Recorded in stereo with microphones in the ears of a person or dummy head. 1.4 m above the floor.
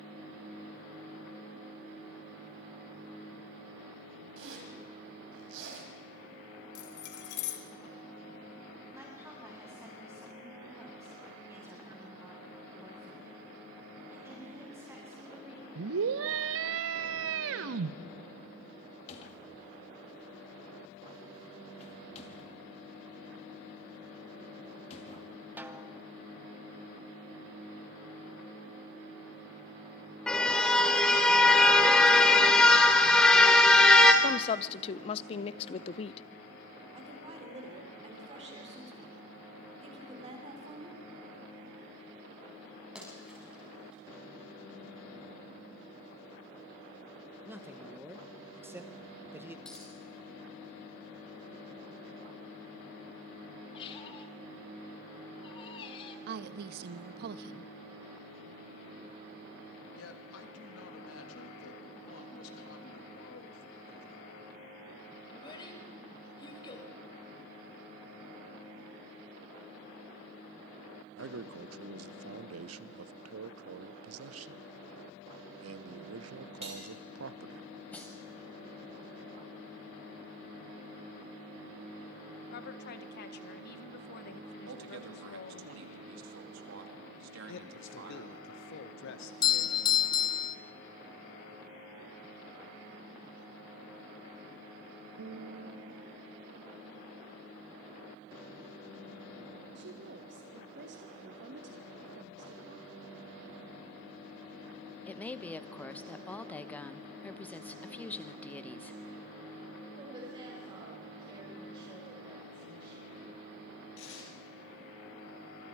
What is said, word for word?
Substitute must be mixed with the wheat. Nothing, my lord, except that he... I, at least, am a Republican. Agriculture is the foundation of territorial possession and the original cause of property. Robert tried to catch her even before they had finished. Altogether, perhaps twenty police from SWAT staring into the fire. The full dress affair. It may be, of course, that Baldagon represents a fusion of deities.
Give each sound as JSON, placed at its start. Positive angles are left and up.
{"t": 4.4, "sound": "a zipper", "side_deg": -70, "distance_m": 5.5}
{"t": 6.8, "sound": "keys jangling", "side_deg": 65, "distance_m": 2.5}
{"t": 8.9, "sound": "a woman speaking", "side_deg": -10, "distance_m": 8.0}
{"t": 15.8, "sound": "a scream", "side_deg": -70, "distance_m": 0.9}
{"t": 19.1, "sound": "a cupboard door", "side_deg": 35, "distance_m": 2.0}
{"t": 25.6, "sound": "a snare drum", "side_deg": -10, "distance_m": 0.9}
{"t": 30.3, "sound": "a car horn", "side_deg": 5, "distance_m": 2.0}
{"t": 34.2, "sound": "a woman speaking", "side_deg": 35, "distance_m": 0.6}
{"t": 36.9, "sound": "a woman speaking", "side_deg": -35, "distance_m": 4.0}
{"t": 43.0, "sound": "a splash", "side_deg": -5, "distance_m": 6.5}
{"t": 47.5, "sound": "a man speaking", "side_deg": -10, "distance_m": 1.3}
{"t": 49.6, "sound": "a dropped coin", "side_deg": 5, "distance_m": 4.0}
{"t": 53.7, "sound": "a squeak", "side_deg": 30, "distance_m": 1.6}
{"t": 56.3, "sound": "a woman speaking", "side_deg": -55, "distance_m": 0.6}
{"t": 60.0, "sound": "a man speaking", "side_deg": 80, "distance_m": 2.5}
{"t": 65.3, "sound": "a child speaking", "side_deg": 30, "distance_m": 3.5}
{"t": 71.2, "sound": "a man speaking", "side_deg": -80, "distance_m": 0.9}
{"t": 76.6, "sound": "cutlery clinking", "side_deg": -30, "distance_m": 2.5}
{"t": 77.9, "sound": "a snare drum", "side_deg": 10, "distance_m": 2.5}
{"t": 82.5, "sound": "a woman speaking", "side_deg": 60, "distance_m": 1.6}
{"t": 84.7, "sound": "a man speaking", "side_deg": -75, "distance_m": 2.5}
{"t": 87.5, "sound": "a man speaking", "side_deg": 65, "distance_m": 1.2}
{"t": 89.4, "sound": "a doorbell", "side_deg": 20, "distance_m": 0.7}
{"t": 95.2, "sound": "a guitar", "side_deg": -60, "distance_m": 0.8}
{"t": 99.8, "sound": "a woman speaking", "side_deg": -60, "distance_m": 1.2}
{"t": 105.1, "sound": "a woman speaking", "side_deg": 10, "distance_m": 0.8}
{"t": 110.0, "sound": "a woman speaking", "side_deg": -25, "distance_m": 5.0}
{"t": 114.0, "sound": "tearing paper", "side_deg": 70, "distance_m": 5.5}